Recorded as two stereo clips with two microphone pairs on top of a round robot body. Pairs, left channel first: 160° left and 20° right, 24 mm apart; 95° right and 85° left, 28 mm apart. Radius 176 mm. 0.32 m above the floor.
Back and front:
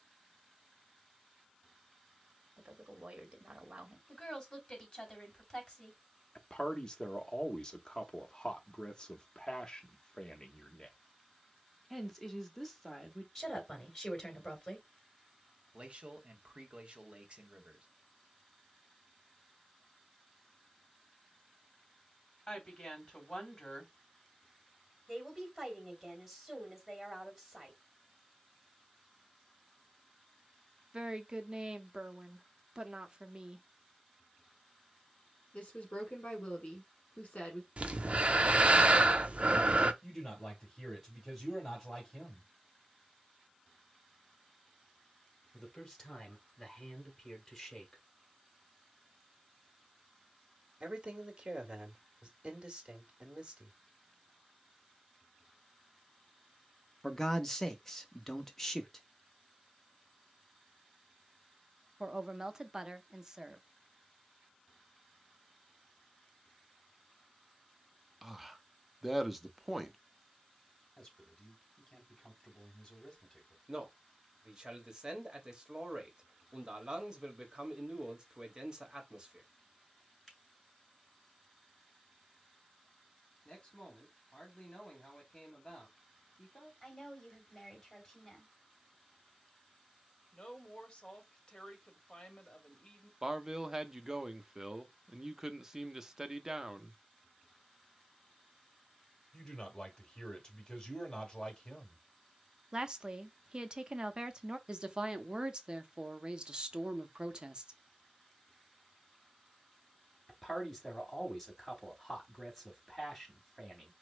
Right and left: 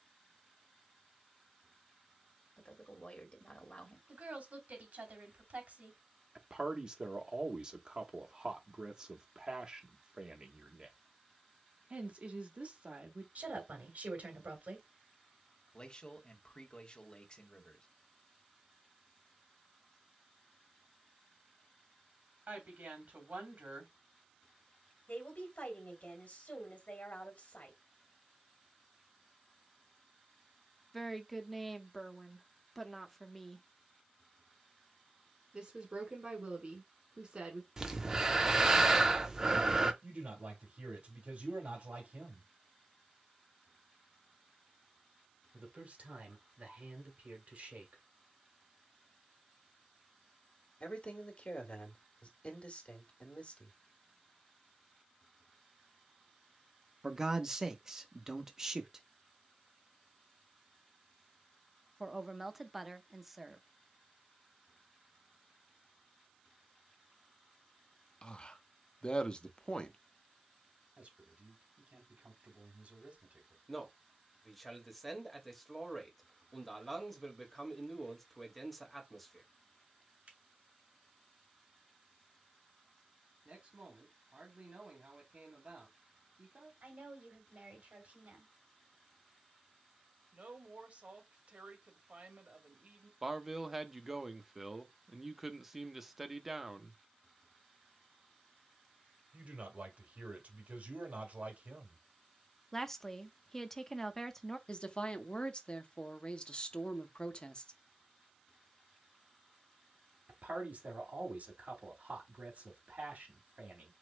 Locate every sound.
2.6 s a woman speaking: 60° right, 1.5 m
4.1 s a woman speaking: 95° left, 3 m
6.3 s a man speaking: 115° left, 1.1 m
11.9 s a woman speaking: 80° left, 1.4 m
13.3 s a woman speaking: 90° left, 3 m
15.7 s a man speaking: 45° right, 1.4 m
22.5 s a woman speaking: 95° left, 3 m
25.1 s a woman speaking: 115° right, 1.7 m
30.9 s a woman speaking: straight ahead, 1.0 m
35.5 s a woman speaking: 125° left, 1.6 m
37.8 s breathing: 20° left, 0.7 m
40.0 s a man speaking: 70° left, 2 m
45.5 s a man speaking: 85° left, 2.5 m
50.8 s a man speaking: 70° right, 1.7 m
57.0 s a man speaking: 105° left, 0.9 m
62.0 s a woman speaking: 25° left, 0.9 m
68.2 s a man speaking: 110° right, 0.9 m
71.0 s a man speaking: 95° left, 3 m
73.7 s a man speaking: straight ahead, 1.5 m
80.3 s a finger snap: 75° left, 3.5 m
83.5 s a man speaking: 115° left, 1.9 m
86.8 s a woman speaking: 80° left, 3 m
90.3 s a woman speaking: 110° left, 1.7 m
93.2 s a man speaking: 30° left, 0.9 m
99.3 s a man speaking: 100° left, 1.9 m
102.7 s a woman speaking: 25° right, 0.9 m
104.7 s a woman speaking: 60° right, 0.9 m
110.3 s a man speaking: 70° left, 3 m